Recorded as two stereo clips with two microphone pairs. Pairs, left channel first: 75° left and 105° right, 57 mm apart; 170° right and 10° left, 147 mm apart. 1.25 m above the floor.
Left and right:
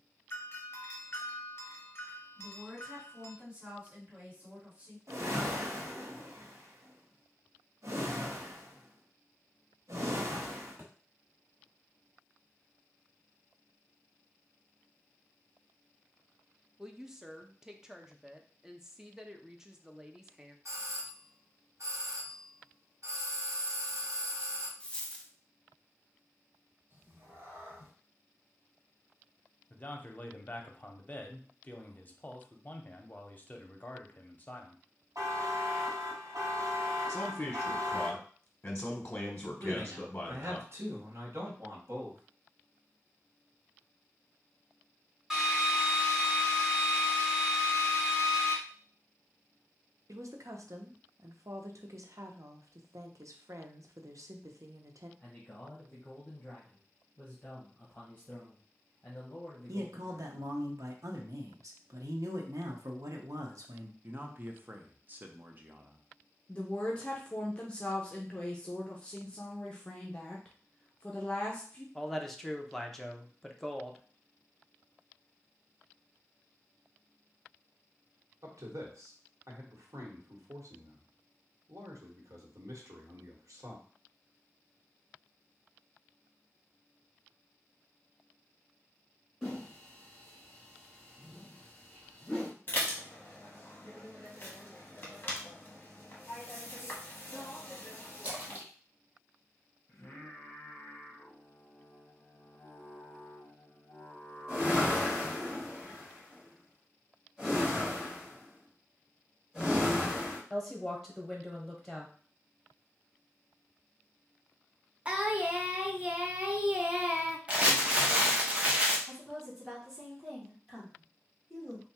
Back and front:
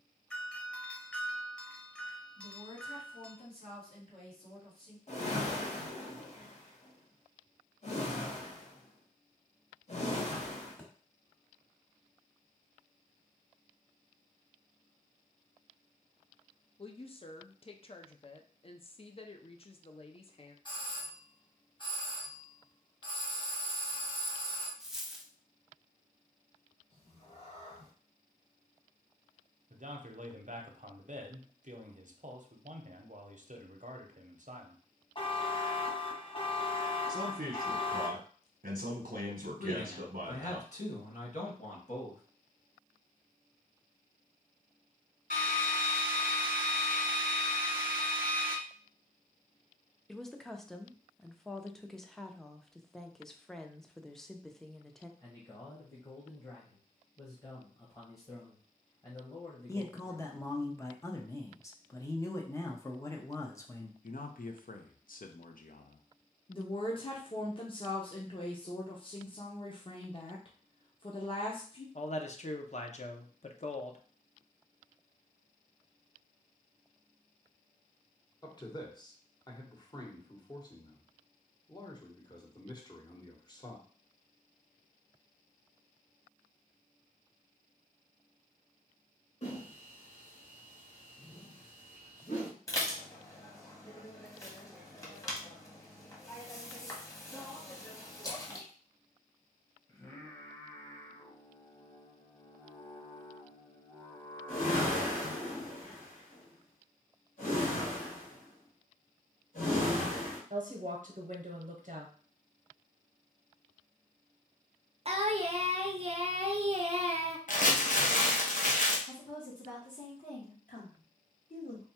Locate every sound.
0.3 s a doorbell: 115° left, 0.7 m
2.4 s a woman speaking: 175° right, 2.5 m
5.1 s a whoosh: 130° right, 1.2 m
10.8 s a thud: 105° right, 1.3 m
16.8 s a woman speaking: 175° left, 0.5 m
20.6 s a doorbell: 115° right, 1.4 m
24.8 s a dropped coin: 105° left, 0.6 m
26.9 s a cat meowing: 135° right, 1.6 m
29.7 s a man speaking: 30° left, 0.7 m
35.1 s a buzzer: 115° right, 1.0 m
37.1 s a man speaking: 30° left, 0.7 m
39.6 s a man speaking: 140° right, 1.4 m
45.3 s a drill: 175° left, 2.0 m
50.1 s a woman speaking: 85° right, 0.6 m
55.2 s a man speaking: 130° left, 1.0 m
59.7 s a man speaking: 100° right, 0.6 m
64.0 s a man speaking: 160° right, 0.7 m
66.5 s a woman speaking: 145° left, 0.7 m
72.0 s a man speaking: 160° left, 0.7 m
78.4 s a man speaking: 110° right, 1.1 m
89.4 s a whoosh: 155° left, 1.8 m
92.7 s dishes clattering: 125° left, 1.0 m
98.2 s a splash: 135° right, 1.1 m
99.9 s singing: 130° left, 1.0 m
104.5 s a whoosh: 175° left, 2.5 m
110.5 s a woman speaking: straight ahead, 0.8 m
115.0 s singing: 35° right, 0.6 m
117.5 s crumpling: 170° right, 1.0 m
119.1 s a woman speaking: 175° left, 1.2 m
120.7 s a woman speaking: 170° left, 1.5 m